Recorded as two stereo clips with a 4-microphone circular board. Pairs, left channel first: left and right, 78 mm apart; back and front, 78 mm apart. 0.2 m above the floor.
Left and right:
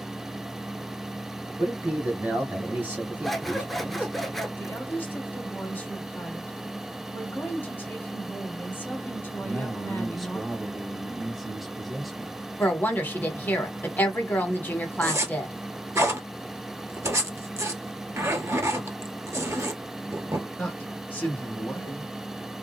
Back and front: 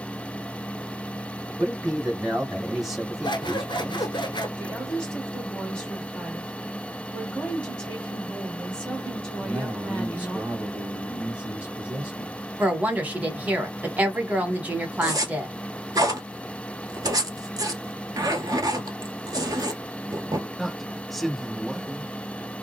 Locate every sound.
1.6 s a man speaking: 80° right, 1.7 m
3.2 s scissors: 175° left, 0.6 m
4.6 s a woman speaking: 115° left, 1.7 m
9.4 s a man speaking: 10° right, 1.0 m
12.6 s a woman speaking: 50° left, 1.2 m
15.0 s a zipper: 40° right, 0.8 m
20.6 s a man speaking: 95° left, 1.2 m